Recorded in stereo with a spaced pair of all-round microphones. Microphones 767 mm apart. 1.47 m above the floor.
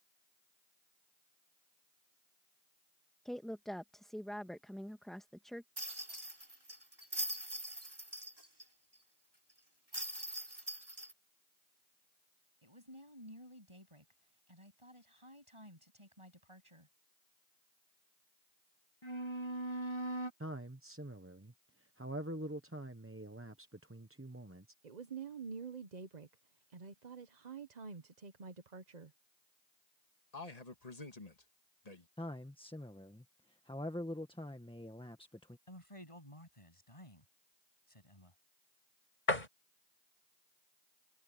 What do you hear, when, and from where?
3.2 s a woman speaking: centre (ahead or behind)
5.8 s a rattle: 30° right (ahead or behind)
12.6 s a woman speaking: 40° right (ahead or behind)
19.0 s a flute: 35° left (ahead or behind)
20.4 s a man speaking: 15° right (ahead or behind)
24.8 s a woman speaking: 65° right (ahead or behind)
30.3 s a man speaking: 55° left (ahead or behind)
32.2 s a man speaking: 5° left (ahead or behind)
35.7 s a man speaking: 45° left (ahead or behind)
39.3 s a door slam: 75° left (ahead or behind)